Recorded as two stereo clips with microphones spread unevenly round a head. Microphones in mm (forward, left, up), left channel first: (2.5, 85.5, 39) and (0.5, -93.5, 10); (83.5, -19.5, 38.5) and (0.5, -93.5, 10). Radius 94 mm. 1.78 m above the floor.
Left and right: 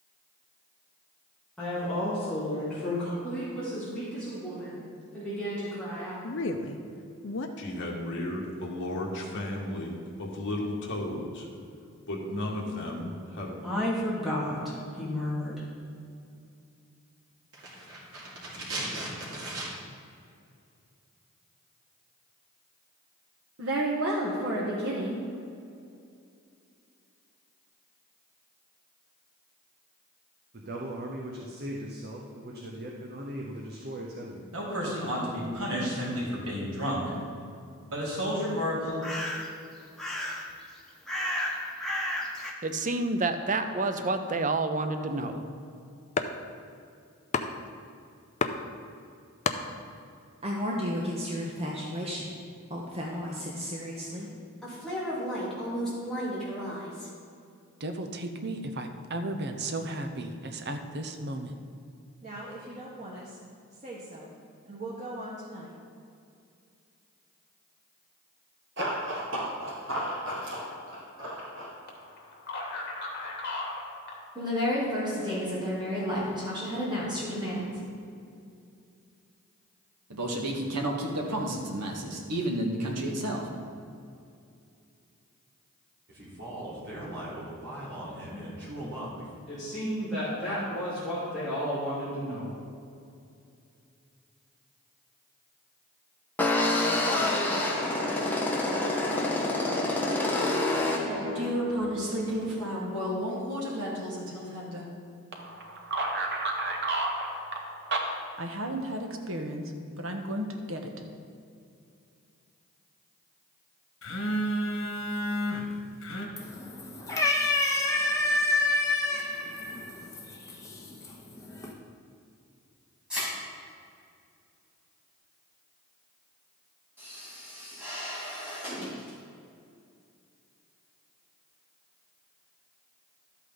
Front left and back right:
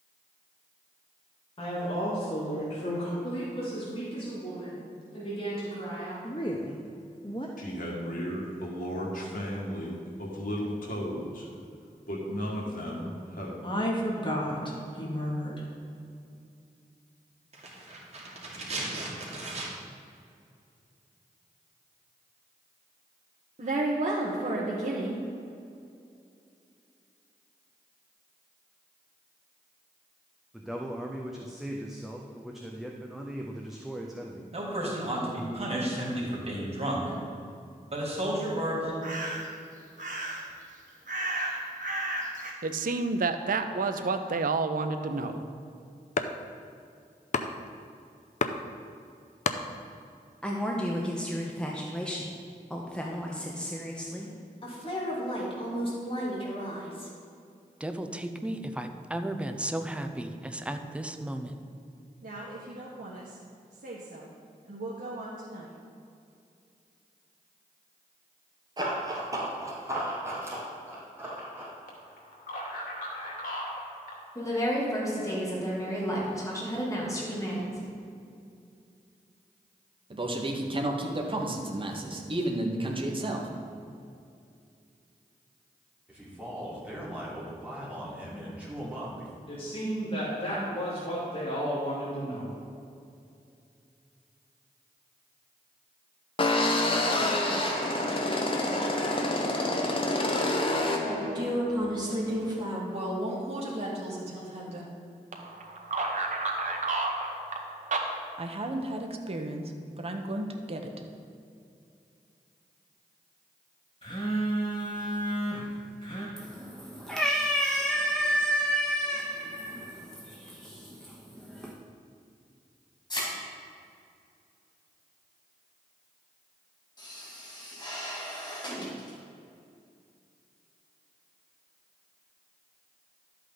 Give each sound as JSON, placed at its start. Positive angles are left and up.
{"t": 1.6, "sound": "a woman speaking", "azimuth_deg": 5, "distance_m": 3.0}
{"t": 3.2, "sound": "a woman speaking", "azimuth_deg": 5, "distance_m": 4.0}
{"t": 6.2, "sound": "a woman speaking", "azimuth_deg": 100, "distance_m": 0.7}
{"t": 7.6, "sound": "a man speaking", "azimuth_deg": 60, "distance_m": 1.9}
{"t": 13.6, "sound": "a woman speaking", "azimuth_deg": 0, "distance_m": 2.5}
{"t": 17.5, "sound": "tearing paper", "azimuth_deg": -105, "distance_m": 2.5}
{"t": 23.6, "sound": "a woman speaking", "azimuth_deg": -110, "distance_m": 1.4}
{"t": 30.5, "sound": "a man speaking", "azimuth_deg": -50, "distance_m": 1.1}
{"t": 34.5, "sound": "a man speaking", "azimuth_deg": -105, "distance_m": 3.5}
{"t": 39.0, "sound": "a bird", "azimuth_deg": 170, "distance_m": 0.9}
{"t": 42.6, "sound": "a man speaking", "azimuth_deg": -145, "distance_m": 0.7}
{"t": 46.2, "sound": "chopping", "azimuth_deg": 35, "distance_m": 0.5}
{"t": 50.4, "sound": "a woman speaking", "azimuth_deg": -30, "distance_m": 1.1}
{"t": 54.6, "sound": "a woman speaking", "azimuth_deg": 0, "distance_m": 3.5}
{"t": 57.8, "sound": "a woman speaking", "azimuth_deg": -50, "distance_m": 0.8}
{"t": 62.2, "sound": "a woman speaking", "azimuth_deg": -150, "distance_m": 1.3}
{"t": 68.8, "sound": "running footsteps", "azimuth_deg": -80, "distance_m": 2.5}
{"t": 71.9, "sound": "a man speaking", "azimuth_deg": 55, "distance_m": 3.0}
{"t": 74.3, "sound": "a woman speaking", "azimuth_deg": -20, "distance_m": 3.5}
{"t": 80.1, "sound": "a man speaking", "azimuth_deg": -90, "distance_m": 1.7}
{"t": 86.1, "sound": "a man speaking", "azimuth_deg": -55, "distance_m": 4.0}
{"t": 89.5, "sound": "a man speaking", "azimuth_deg": 0, "distance_m": 4.0}
{"t": 96.4, "sound": "a drill", "azimuth_deg": 10, "distance_m": 1.3}
{"t": 101.1, "sound": "a woman speaking", "azimuth_deg": -80, "distance_m": 3.0}
{"t": 102.9, "sound": "a woman speaking", "azimuth_deg": -100, "distance_m": 2.0}
{"t": 105.3, "sound": "a man speaking", "azimuth_deg": -125, "distance_m": 1.8}
{"t": 108.4, "sound": "a woman speaking", "azimuth_deg": -100, "distance_m": 1.0}
{"t": 114.0, "sound": "a phone buzzing", "azimuth_deg": 100, "distance_m": 1.4}
{"t": 116.4, "sound": "a cat meowing", "azimuth_deg": 80, "distance_m": 1.0}
{"t": 123.1, "sound": "a thud", "azimuth_deg": 0, "distance_m": 4.5}
{"t": 127.0, "sound": "a pop", "azimuth_deg": -10, "distance_m": 3.5}